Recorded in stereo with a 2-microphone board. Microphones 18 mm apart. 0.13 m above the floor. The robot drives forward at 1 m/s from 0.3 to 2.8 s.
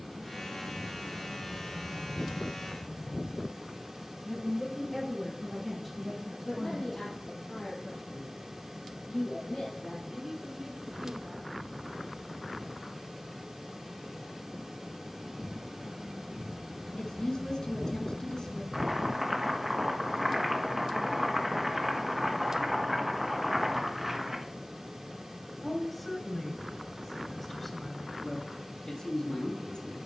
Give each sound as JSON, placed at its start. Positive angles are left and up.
{"t": 4.2, "sound": "a woman speaking", "side_deg": 10, "distance_m": 3.5}
{"t": 6.5, "sound": "a man speaking", "side_deg": 70, "distance_m": 4.5}
{"t": 10.1, "sound": "a woman speaking", "side_deg": -25, "distance_m": 1.2}
{"t": 17.0, "sound": "a woman speaking", "side_deg": 45, "distance_m": 1.8}
{"t": 18.7, "sound": "chopping", "side_deg": -10, "distance_m": 1.3}
{"t": 25.6, "sound": "a woman speaking", "side_deg": 10, "distance_m": 1.4}
{"t": 28.2, "sound": "a man speaking", "side_deg": 50, "distance_m": 1.9}